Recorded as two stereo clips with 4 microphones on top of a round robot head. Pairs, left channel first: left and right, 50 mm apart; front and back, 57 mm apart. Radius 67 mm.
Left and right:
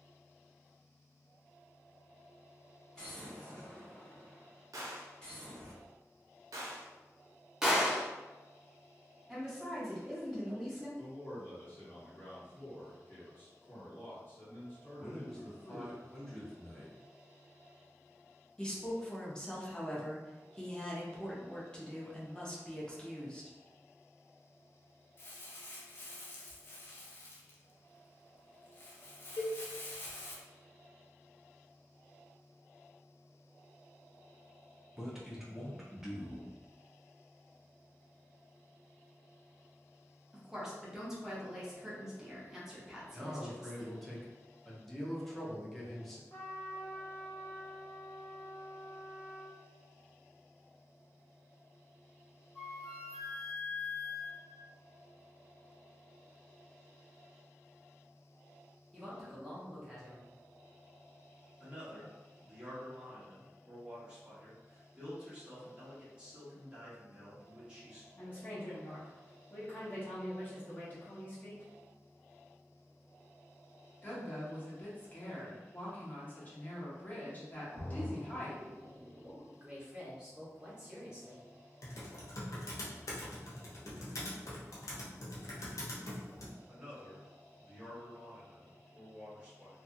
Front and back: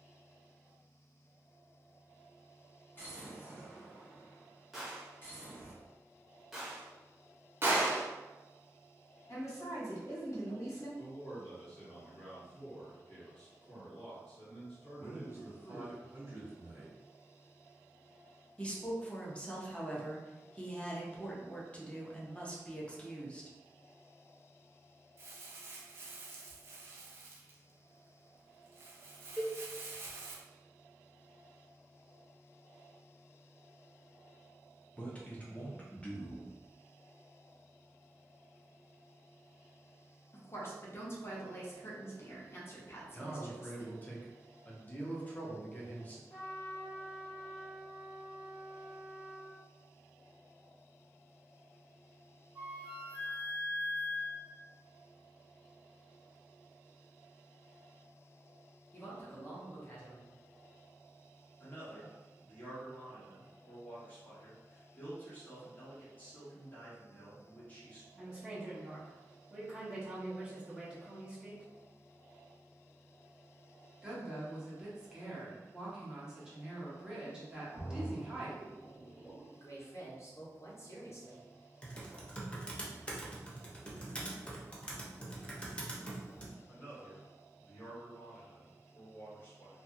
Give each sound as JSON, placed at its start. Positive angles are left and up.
{"t": 3.0, "sound": "an explosion", "azimuth_deg": 20, "distance_m": 1.7}
{"t": 4.7, "sound": "a gunshot", "azimuth_deg": -100, "distance_m": 0.6}
{"t": 7.6, "sound": "a gunshot", "azimuth_deg": -165, "distance_m": 1.1}
{"t": 9.3, "sound": "a woman speaking", "azimuth_deg": -10, "distance_m": 1.7}
{"t": 11.0, "sound": "a man speaking", "azimuth_deg": 65, "distance_m": 1.7}
{"t": 15.0, "sound": "a man speaking", "azimuth_deg": 160, "distance_m": 1.8}
{"t": 18.6, "sound": "a woman speaking", "azimuth_deg": 40, "distance_m": 0.7}
{"t": 25.2, "sound": "crumpling", "azimuth_deg": 135, "distance_m": 0.5}
{"t": 29.4, "sound": "a cowbell", "azimuth_deg": 95, "distance_m": 1.5}
{"t": 35.0, "sound": "a man speaking", "azimuth_deg": -20, "distance_m": 0.9}
{"t": 40.3, "sound": "a woman speaking", "azimuth_deg": -15, "distance_m": 0.9}
{"t": 43.1, "sound": "a man speaking", "azimuth_deg": 10, "distance_m": 0.8}
{"t": 46.3, "sound": "a trumpet", "azimuth_deg": 50, "distance_m": 1.6}
{"t": 52.5, "sound": "a flute", "azimuth_deg": 170, "distance_m": 1.5}
{"t": 58.9, "sound": "a man speaking", "azimuth_deg": 5, "distance_m": 0.9}
{"t": 61.6, "sound": "a man speaking", "azimuth_deg": -30, "distance_m": 1.3}
{"t": 68.2, "sound": "a woman speaking", "azimuth_deg": 115, "distance_m": 1.1}
{"t": 74.0, "sound": "a woman speaking", "azimuth_deg": 105, "distance_m": 1.3}
{"t": 77.7, "sound": "a splash", "azimuth_deg": -90, "distance_m": 1.4}
{"t": 79.5, "sound": "a woman speaking", "azimuth_deg": -20, "distance_m": 1.2}
{"t": 81.8, "sound": "typing on a keyboard", "azimuth_deg": 70, "distance_m": 0.7}
{"t": 86.7, "sound": "a man speaking", "azimuth_deg": -20, "distance_m": 1.7}